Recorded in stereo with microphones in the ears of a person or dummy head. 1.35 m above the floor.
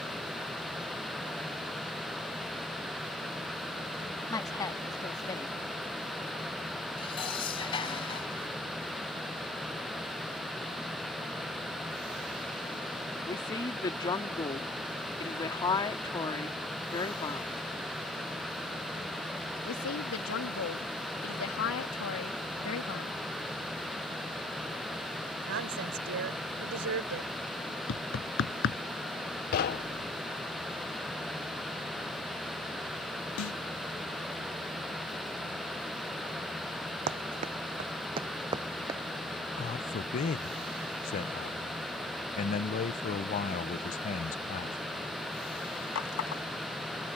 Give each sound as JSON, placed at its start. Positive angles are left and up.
{"t": 4.3, "sound": "a woman speaking", "side_deg": 15}
{"t": 7.0, "sound": "dishes clattering", "side_deg": 30}
{"t": 13.3, "sound": "a woman speaking", "side_deg": 15}
{"t": 19.6, "sound": "a woman speaking", "side_deg": 85}
{"t": 25.4, "sound": "a woman speaking", "side_deg": -60}
{"t": 27.9, "sound": "knocking", "side_deg": 75}
{"t": 29.5, "sound": "knocking", "side_deg": 55}
{"t": 33.4, "sound": "a snare drum", "side_deg": 65}
{"t": 37.1, "sound": "running footsteps", "side_deg": -35}
{"t": 39.6, "sound": "a man speaking", "side_deg": 35}
{"t": 46.0, "sound": "a running tap", "side_deg": 75}